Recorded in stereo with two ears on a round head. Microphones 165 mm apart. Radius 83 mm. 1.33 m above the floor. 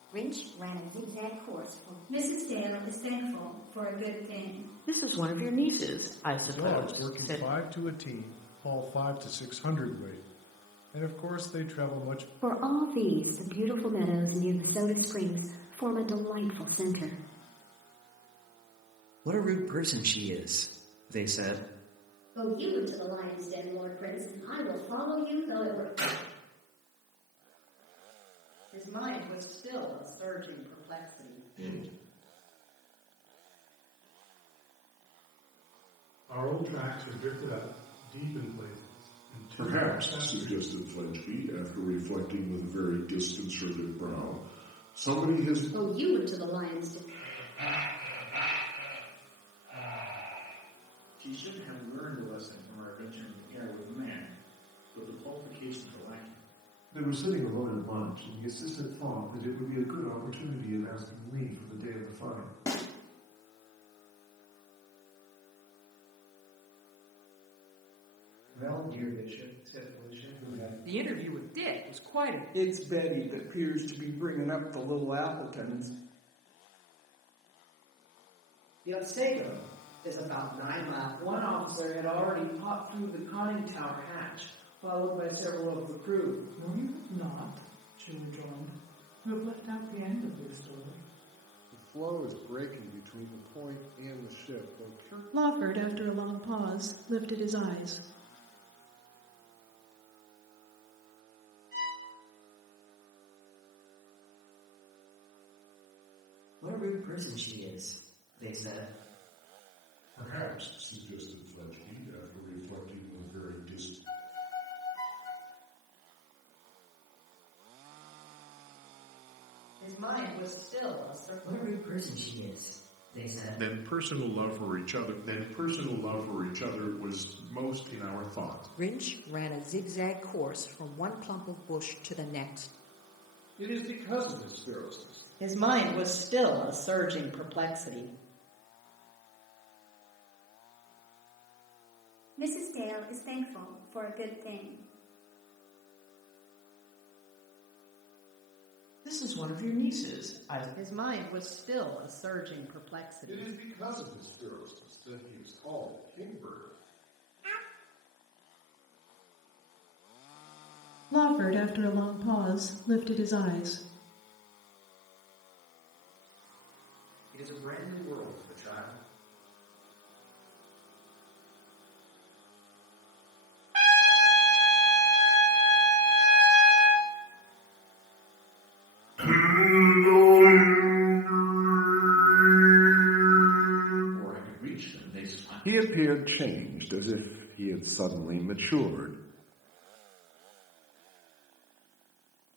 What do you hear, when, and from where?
0.1 s a woman speaking: 10° left (ahead or behind), 0.8 m; by 2.0 s 35° right (ahead or behind), 2.5 m
2.1 s a woman speaking: 70° right (ahead or behind), 3 m
4.9 s a woman speaking: 10° left (ahead or behind), 0.7 m
6.5 s a man speaking: 65° left (ahead or behind), 0.6 m
12.4 s a woman speaking: 10° right (ahead or behind), 1.0 m
19.2 s a man speaking: 50° right (ahead or behind), 0.8 m
22.4 s a woman speaking: 70° right (ahead or behind), 3 m
26.0 s a clap: 65° right (ahead or behind), 3 m
28.7 s a woman speaking: 60° right (ahead or behind), 2.5 m
31.6 s a man speaking: 65° right (ahead or behind), 3 m
36.3 s a man speaking: 90° right, 3.5 m
39.6 s a man speaking: 40° right (ahead or behind), 2 m
45.7 s a woman speaking: 50° right (ahead or behind), 2.5 m
47.1 s breathing: 55° right (ahead or behind), 3.5 m
51.2 s a man speaking: 55° right (ahead or behind), 3 m
56.9 s a man speaking: 25° right (ahead or behind), 2.5 m
62.7 s a snare drum: 15° left (ahead or behind), 1.1 m
68.5 s a man speaking: 70° right (ahead or behind), 3.5 m
70.8 s a woman speaking: 65° right (ahead or behind), 0.9 m
72.5 s a woman speaking: 15° right (ahead or behind), 1.2 m
78.8 s a man speaking: 60° right (ahead or behind), 3 m
81.2 s a woman speaking: 55° right (ahead or behind), 2.5 m
86.6 s a woman speaking: 75° right (ahead or behind), 2.5 m
91.7 s a man speaking: 20° right (ahead or behind), 0.8 m
95.3 s a woman speaking: 65° right (ahead or behind), 0.9 m
101.7 s a violin: 75° right (ahead or behind), 3 m
106.6 s a man speaking: 70° right (ahead or behind), 4 m
110.2 s a man speaking: 80° right, 4 m
114.1 s a violin: 20° left (ahead or behind), 0.6 m
119.8 s a woman speaking: 85° right, 3.5 m
121.4 s a man speaking: 85° right, 3.5 m
123.6 s a man speaking: 70° right (ahead or behind), 0.7 m
125.2 s a man speaking: 20° right (ahead or behind), 1.4 m
128.8 s a woman speaking: 45° left (ahead or behind), 0.5 m
133.6 s a man speaking: 35° right (ahead or behind), 1.1 m
135.4 s a woman speaking: 35° right (ahead or behind), 1.0 m
142.4 s a woman speaking: 15° right (ahead or behind), 1.6 m
149.1 s a woman speaking: 20° left (ahead or behind), 1.4 m
150.8 s a woman speaking: 75° right (ahead or behind), 0.5 m
153.3 s a man speaking: 85° right, 3.5 m
157.4 s a child speaking: 35° right (ahead or behind), 0.5 m
161.1 s a woman speaking: 60° left (ahead or behind), 0.6 m
167.3 s a man speaking: 60° right (ahead or behind), 2 m
173.7 s a trumpet: 40° right (ahead or behind), 1.6 m
179.2 s singing: 50° right (ahead or behind), 3 m
184.1 s a man speaking: 55° right (ahead or behind), 2.5 m
185.7 s a man speaking: 10° right (ahead or behind), 0.6 m